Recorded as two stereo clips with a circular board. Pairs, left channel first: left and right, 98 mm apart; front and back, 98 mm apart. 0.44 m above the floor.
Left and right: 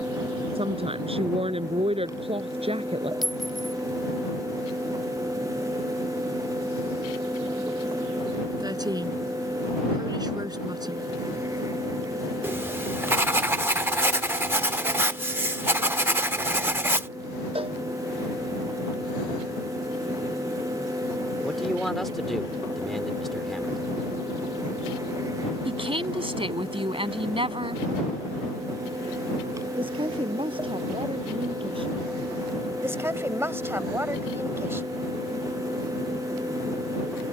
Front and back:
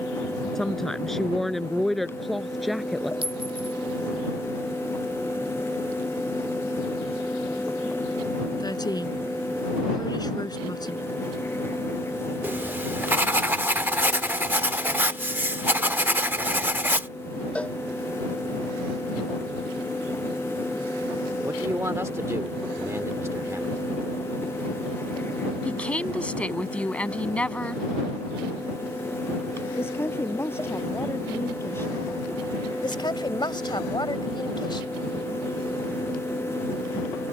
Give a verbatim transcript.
Sometimes she wore an embroidered cloth jacket like thirteen. Polish roast mutton. What do you want us to do? Demanded Mister Hammond. He came to stay with you and he never... This country must have water communication. This country must have water communication.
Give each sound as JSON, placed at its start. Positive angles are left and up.
{"t": 0.6, "sound": "a woman speaking", "azimuth_deg": -85}
{"t": 3.2, "sound": "a clink", "azimuth_deg": 180}
{"t": 8.6, "sound": "a woman speaking", "azimuth_deg": -45}
{"t": 12.4, "sound": "writing", "azimuth_deg": -130}
{"t": 17.6, "sound": "a cowbell", "azimuth_deg": -75}
{"t": 21.4, "sound": "a man speaking", "azimuth_deg": 175}
{"t": 25.6, "sound": "a woman speaking", "azimuth_deg": -75}
{"t": 29.8, "sound": "a woman speaking", "azimuth_deg": -65}
{"t": 32.8, "sound": "a woman speaking", "azimuth_deg": -30}